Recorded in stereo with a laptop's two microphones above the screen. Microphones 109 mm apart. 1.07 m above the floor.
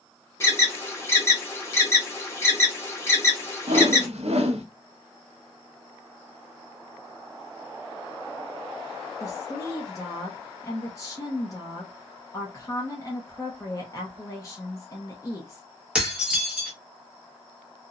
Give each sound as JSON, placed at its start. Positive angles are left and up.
{"t": 0.4, "sound": "an alarm", "side_deg": 25, "distance_m": 1.0}
{"t": 3.7, "sound": "a whoosh", "side_deg": -70, "distance_m": 0.6}
{"t": 9.2, "sound": "a woman speaking", "side_deg": 30, "distance_m": 0.5}
{"t": 15.9, "sound": "dishes clattering", "side_deg": -10, "distance_m": 0.8}